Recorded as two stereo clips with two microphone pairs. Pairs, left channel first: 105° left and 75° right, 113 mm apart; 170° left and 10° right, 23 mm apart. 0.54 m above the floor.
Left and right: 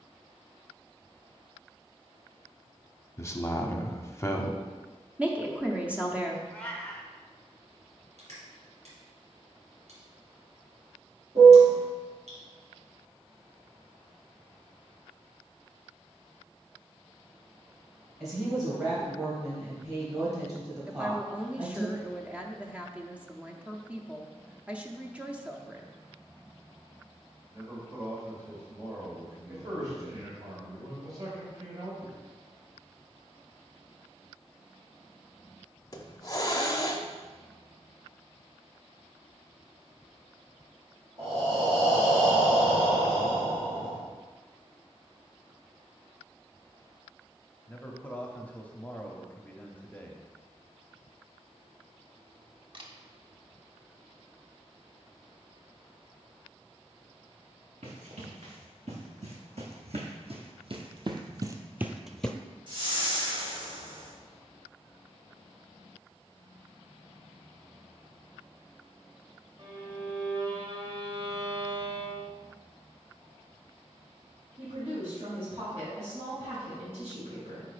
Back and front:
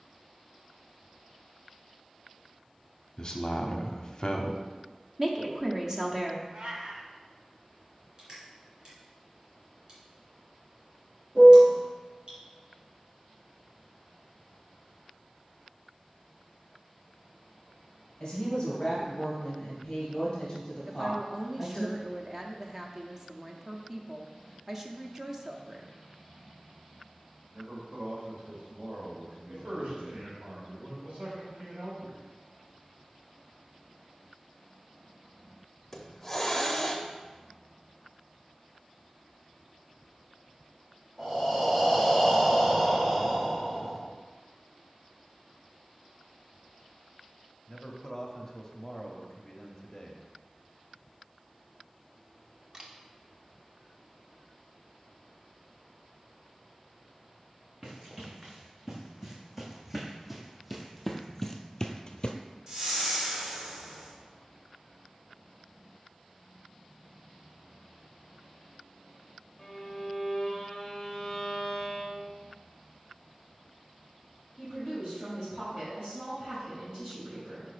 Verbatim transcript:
It's louder. I felt it. Make inquiries Albert. As he was a rapid workman and paid no attention to the if clock. If I were only I sure it would add to the happiness of my poor people, I should rejoice over it. Never put off until tomorrow. The first Aunt Margaret, the second Aunt Albert. Never put off until tomorrow what can be done today. He produced from his pocket a small packet in tissue paper.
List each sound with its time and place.
3.2 s a man speaking: 150° left, 0.7 m
5.2 s a woman speaking: 15° right, 0.8 m
6.5 s a cat meowing: 25° left, 0.9 m
8.2 s crushing: 70° right, 2.5 m
11.3 s a piano: 75° right, 2.5 m
18.2 s a woman speaking: 130° right, 2.5 m
20.9 s a woman speaking: 15° right, 0.7 m
27.5 s a man speaking: 10° right, 1.8 m
29.5 s a man speaking: 20° right, 2.5 m
35.9 s a hiss: 100° left, 0.7 m
41.2 s breathing: 75° right, 2.0 m
47.7 s a man speaking: 160° left, 0.8 m
52.7 s a camera shutter: 65° right, 0.8 m
57.8 s running footsteps: 75° right, 2.5 m; by 62.4 s 175° left, 0.6 m
62.7 s a whoosh: 50° right, 1.9 m
69.6 s a violin: 120° right, 1.2 m
74.6 s a woman speaking: 75° right, 3 m